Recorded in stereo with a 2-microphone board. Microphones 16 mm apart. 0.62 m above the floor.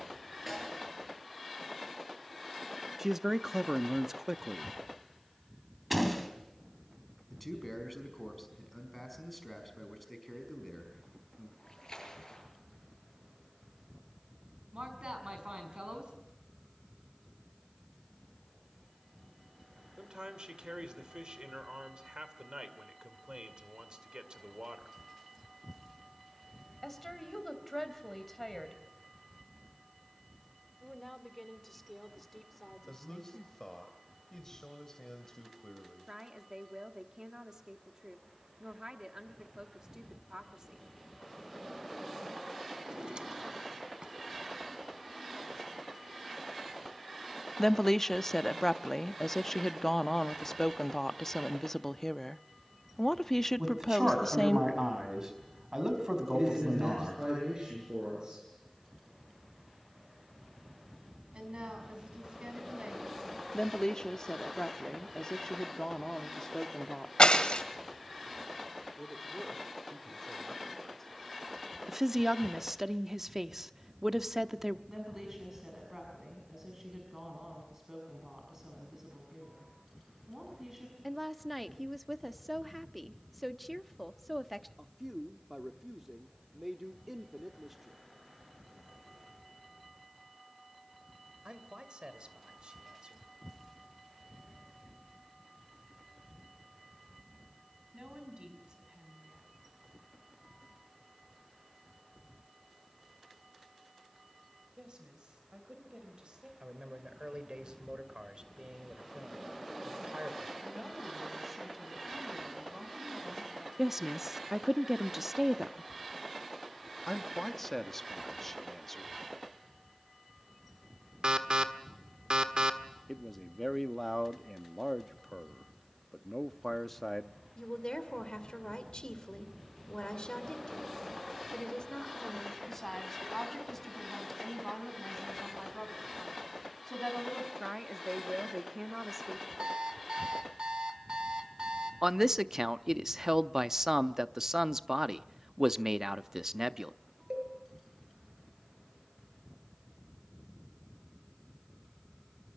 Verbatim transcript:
She is very clever and learns quickly. The two bearers of the corpse had unfastened the straps by which they carried the litter. Mark that, my fine fellows. Sometimes she carries the fish in her arms half the night when it complains and wants to get to the water. Esther, you look dreadfully tired. We were now beginning to scale the steep sides of Snake. As Lucy thought, he had shown his hand too clearly. Try as they will, they cannot escape the truth, nor hide it under the cloak of stupid hypocrisy. Then Felicia said abruptly, as if she had gone on with a spoken thought to some invisible hearer, "What if he should with propose the, the same..." Under my eyes, I looked for the Gulf of Manaar. For us. And now, as it is getting late. Then Felicia said abruptly, as if she had gone on with a spoken thought. What it's worth, he can say afterwards. A physiognomist studying his face would have said that there... Then Felicia said abruptly, as if she had gone on with a spoken thought to some invisible hearer. What if he should... And last night he was with us so happy, so cheerful, so affectionate. A few, by refusing, may do infinite mischief. I'm quite satisfied, she answered. No, indeed, said Henriette. Yes, miss. I couldn't get him to stay. I remember in the early days of motor cars, being with a friend, with a tire burst. Another woman said to the former, welcome, welcome back. Yes, miss. I couldn't get him to stay, though. I'm quite satisfied, she answered. It was a very loud and large purr, but no fireside. You will therefore have to write chiefly what I shall dictate, but it is not always... Besides, the object is to prevent any violent measures on my brother's part, so that a little... Try as they will, they cannot escape... On this account, it is held by some that the sun's body was made out of this nebula.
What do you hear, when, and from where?
0.5 s a snare drum: 15° right (ahead or behind), 9.5 m
3.0 s a man speaking: 20° right (ahead or behind), 0.6 m
5.9 s a door slam: 5° right (ahead or behind), 3 m
7.3 s a man speaking: 10° left (ahead or behind), 5 m
11.6 s a splash: 35° left (ahead or behind), 7 m
14.7 s a man speaking: 75° right (ahead or behind), 5 m
20.0 s a man speaking: 60° right (ahead or behind), 2.5 m
26.8 s a woman speaking: 15° left (ahead or behind), 3 m
30.8 s a woman speaking: 10° left (ahead or behind), 2 m
32.9 s a man speaking: 30° left (ahead or behind), 2.5 m
36.1 s a woman speaking: 40° right (ahead or behind), 1.4 m
42.8 s a drawer: 65° right (ahead or behind), 1.1 m
47.6 s a woman speaking: 25° left (ahead or behind), 0.5 m
53.6 s a man speaking: 40° right (ahead or behind), 5 m
56.3 s a man speaking: 55° right (ahead or behind), 9.5 m
61.3 s a woman speaking: 80° right, 6 m
63.5 s a woman speaking: 45° left (ahead or behind), 0.8 m
67.2 s breaking glass: 80° left, 1.9 m
69.0 s a man speaking: 20° left (ahead or behind), 1.8 m
71.9 s a woman speaking: 20° right (ahead or behind), 0.9 m
74.9 s a woman speaking: 20° right (ahead or behind), 6 m
81.0 s a woman speaking: 5° left (ahead or behind), 0.9 m
84.8 s a man speaking: 15° right (ahead or behind), 1.0 m
91.5 s a man speaking: 70° right (ahead or behind), 2.5 m
97.9 s a woman speaking: 60° right (ahead or behind), 5.5 m
104.8 s a woman speaking: 70° right (ahead or behind), 4 m
106.6 s a man speaking: 60° right (ahead or behind), 3 m
110.6 s a woman speaking: 10° right (ahead or behind), 4.5 m
113.8 s a woman speaking: 15° right (ahead or behind), 0.6 m
117.1 s a man speaking: 20° left (ahead or behind), 1.0 m
121.2 s an alarm: 60° right (ahead or behind), 1.6 m
123.1 s a man speaking: 15° left (ahead or behind), 0.6 m
127.6 s a woman speaking: 60° left (ahead or behind), 2.5 m
132.7 s a woman speaking: 20° left (ahead or behind), 4.5 m
137.6 s a woman speaking: 5° right (ahead or behind), 0.9 m
139.6 s an alarm clock: 60° right (ahead or behind), 3 m
142.0 s a man speaking: 25° right (ahead or behind), 0.5 m
147.3 s a cowbell: 65° right (ahead or behind), 6 m